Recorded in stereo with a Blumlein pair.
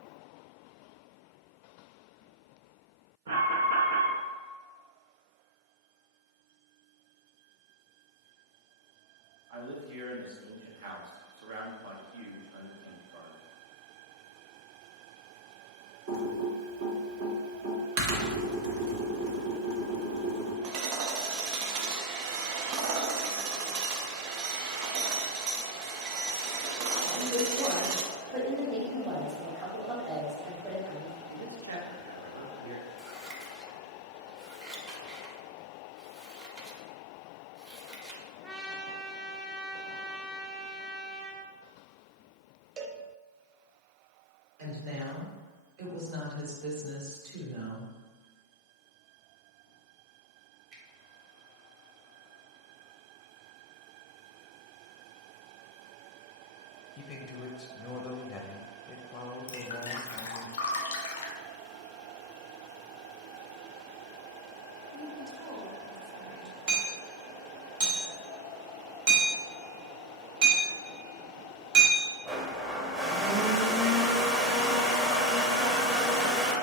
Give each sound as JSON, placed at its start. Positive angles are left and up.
{"t": 3.3, "sound": "an alarm", "azimuth_deg": -65, "distance_m": 0.9}
{"t": 9.5, "sound": "a man speaking", "azimuth_deg": -60, "distance_m": 1.3}
{"t": 16.1, "sound": "typing on a keyboard", "azimuth_deg": -50, "distance_m": 1.3}
{"t": 20.6, "sound": "hammering", "azimuth_deg": -45, "distance_m": 0.6}
{"t": 27.1, "sound": "a woman speaking", "azimuth_deg": -40, "distance_m": 1.7}
{"t": 31.3, "sound": "a man speaking", "azimuth_deg": -70, "distance_m": 0.9}
{"t": 33.0, "sound": "scissors", "azimuth_deg": -25, "distance_m": 1.1}
{"t": 38.4, "sound": "a trumpet", "azimuth_deg": -5, "distance_m": 0.8}
{"t": 42.8, "sound": "a cowbell", "azimuth_deg": -30, "distance_m": 0.6}
{"t": 44.6, "sound": "a woman speaking", "azimuth_deg": -50, "distance_m": 1.8}
{"t": 50.7, "sound": "a finger snap", "azimuth_deg": -35, "distance_m": 1.3}
{"t": 57.0, "sound": "a man speaking", "azimuth_deg": 35, "distance_m": 0.8}
{"t": 59.5, "sound": "dripping", "azimuth_deg": 65, "distance_m": 0.7}
{"t": 64.9, "sound": "a woman speaking", "azimuth_deg": -40, "distance_m": 1.7}
{"t": 66.7, "sound": "hammering", "azimuth_deg": -45, "distance_m": 1.5}
{"t": 72.3, "sound": "a blender", "azimuth_deg": -15, "distance_m": 1.0}